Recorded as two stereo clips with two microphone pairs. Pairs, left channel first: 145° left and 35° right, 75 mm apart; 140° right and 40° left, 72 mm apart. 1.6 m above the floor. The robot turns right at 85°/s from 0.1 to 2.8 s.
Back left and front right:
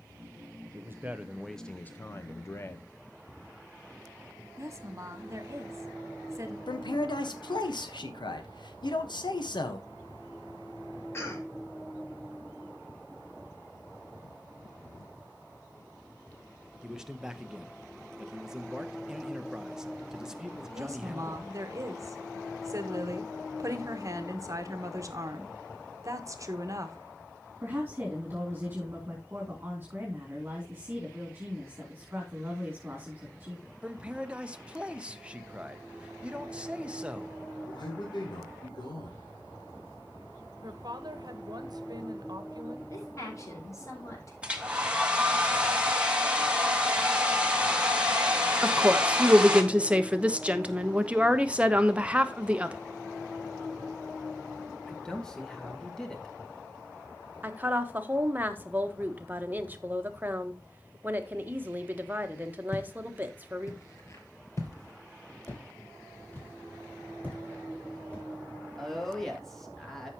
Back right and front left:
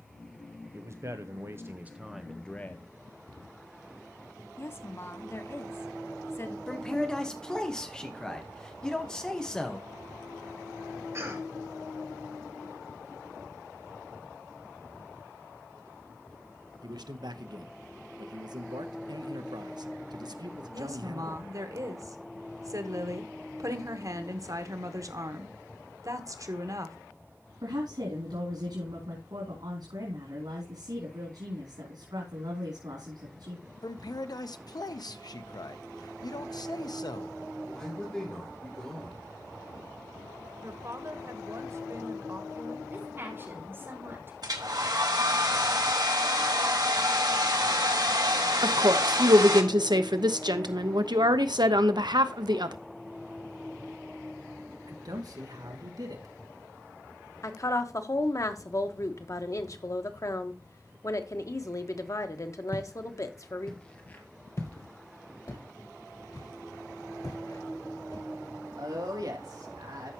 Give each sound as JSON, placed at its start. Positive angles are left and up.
{"t": 0.7, "sound": "a man speaking", "azimuth_deg": 0, "distance_m": 0.5}
{"t": 4.6, "sound": "a woman speaking", "azimuth_deg": -90, "distance_m": 1.4}
{"t": 6.7, "sound": "a man speaking", "azimuth_deg": 140, "distance_m": 1.2}
{"t": 11.1, "sound": "a cough", "azimuth_deg": 90, "distance_m": 3.0}
{"t": 16.8, "sound": "a man speaking", "azimuth_deg": 50, "distance_m": 0.9}
{"t": 20.7, "sound": "a woman speaking", "azimuth_deg": 5, "distance_m": 1.2}
{"t": 27.6, "sound": "a woman speaking", "azimuth_deg": 25, "distance_m": 3.0}
{"t": 33.8, "sound": "a man speaking", "azimuth_deg": -115, "distance_m": 0.8}
{"t": 37.6, "sound": "a man speaking", "azimuth_deg": 140, "distance_m": 2.5}
{"t": 40.6, "sound": "a woman speaking", "azimuth_deg": -10, "distance_m": 1.1}
{"t": 42.9, "sound": "a woman speaking", "azimuth_deg": 95, "distance_m": 5.0}
{"t": 44.4, "sound": "a hair dryer", "azimuth_deg": 40, "distance_m": 1.5}
{"t": 48.6, "sound": "a woman speaking", "azimuth_deg": 40, "distance_m": 0.9}
{"t": 54.9, "sound": "a man speaking", "azimuth_deg": 65, "distance_m": 2.0}
{"t": 57.4, "sound": "a woman speaking", "azimuth_deg": -105, "distance_m": 1.1}
{"t": 62.7, "sound": "footsteps", "azimuth_deg": 100, "distance_m": 2.5}
{"t": 68.8, "sound": "a woman speaking", "azimuth_deg": 60, "distance_m": 2.5}